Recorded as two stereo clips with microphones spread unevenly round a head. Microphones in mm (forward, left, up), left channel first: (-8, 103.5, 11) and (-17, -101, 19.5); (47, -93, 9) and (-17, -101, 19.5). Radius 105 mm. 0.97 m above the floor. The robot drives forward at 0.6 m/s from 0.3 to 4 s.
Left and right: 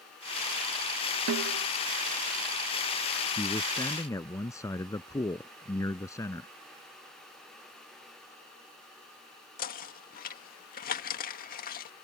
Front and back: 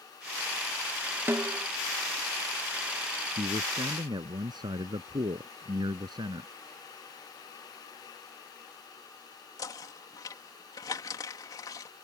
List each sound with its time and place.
1.3 s a snare drum: 115° right; by 1.7 s 135° right
3.4 s a man speaking: 165° left
9.6 s knocking: 40° left